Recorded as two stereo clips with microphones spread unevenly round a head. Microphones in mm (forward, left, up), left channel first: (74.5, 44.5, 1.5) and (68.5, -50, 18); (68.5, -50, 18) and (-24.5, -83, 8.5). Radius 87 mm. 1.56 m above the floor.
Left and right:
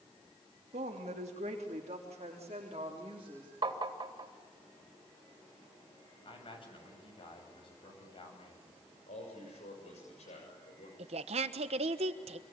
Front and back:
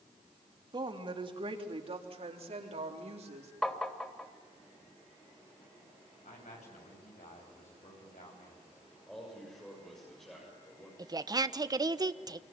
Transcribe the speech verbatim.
Song that as greatly doth transcend our muses. I imagine that when he died, there was a broken down man. All too short was the check. If you can't take it easy, take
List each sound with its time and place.
0.7 s a woman speaking: 120° right, 3.5 m; by 3.5 s 160° right, 4.5 m
3.6 s tapping: 65° right, 3 m
6.2 s a man speaking: 60° left, 8.5 m
9.1 s a man speaking: 105° left, 7 m
11.0 s a woman speaking: 110° right, 1.1 m